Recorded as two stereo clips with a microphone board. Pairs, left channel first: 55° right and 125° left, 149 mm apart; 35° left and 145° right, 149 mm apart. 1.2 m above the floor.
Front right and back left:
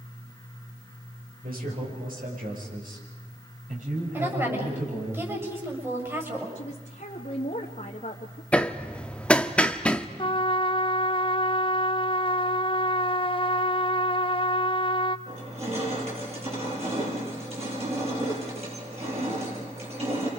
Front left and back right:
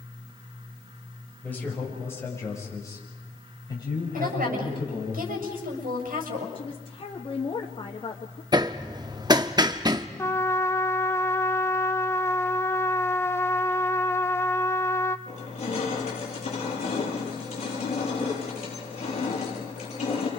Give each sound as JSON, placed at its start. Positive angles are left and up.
{"t": 1.4, "sound": "a man speaking", "azimuth_deg": 115, "distance_m": 7.0}
{"t": 4.1, "sound": "a woman speaking", "azimuth_deg": -165, "distance_m": 7.0}
{"t": 6.5, "sound": "a woman speaking", "azimuth_deg": -20, "distance_m": 1.6}
{"t": 8.5, "sound": "hammering", "azimuth_deg": -130, "distance_m": 0.7}
{"t": 10.2, "sound": "a trumpet", "azimuth_deg": -30, "distance_m": 0.6}
{"t": 15.3, "sound": "crushing", "azimuth_deg": 80, "distance_m": 8.5}